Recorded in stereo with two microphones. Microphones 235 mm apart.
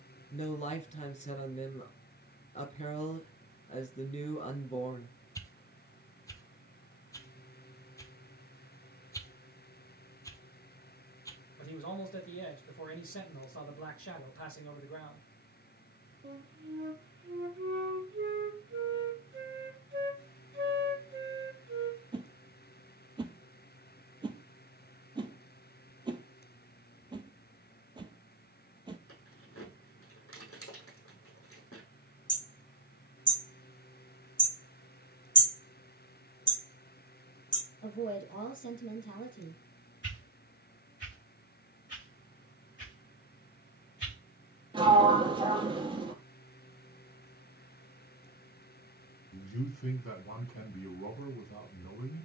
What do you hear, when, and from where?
0.3 s a man speaking: 30° left (ahead or behind), 1.4 m
5.3 s a whoosh: 15° left (ahead or behind), 0.7 m
11.6 s a man speaking: 65° left (ahead or behind), 5 m
16.2 s a flute: 55° right (ahead or behind), 1.6 m
22.1 s a whoosh: 20° right (ahead or behind), 1.1 m
29.1 s keys jangling: 75° left (ahead or behind), 2.5 m
32.3 s hammering: 50° left (ahead or behind), 3 m
37.8 s a woman speaking: 55° left (ahead or behind), 3.5 m
40.0 s a whoosh: 50° left (ahead or behind), 5 m
44.7 s a sliding door: 20° right (ahead or behind), 2 m
49.3 s a man speaking: 70° left (ahead or behind), 4.5 m